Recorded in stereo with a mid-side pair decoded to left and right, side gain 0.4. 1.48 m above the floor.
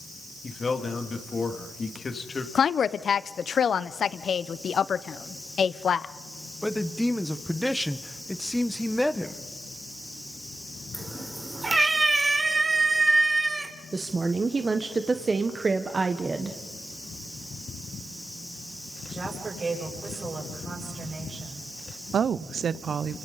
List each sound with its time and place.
0.4 s a man speaking: 35° left, 2.5 m
2.5 s a woman speaking: 55° left, 0.7 m
6.6 s a man speaking: 5° left, 1.2 m
10.9 s a cat meowing: 25° right, 2.5 m
13.9 s a woman speaking: 30° right, 1.1 m
19.1 s a woman speaking: 35° right, 8.5 m
22.1 s a woman speaking: 55° right, 0.5 m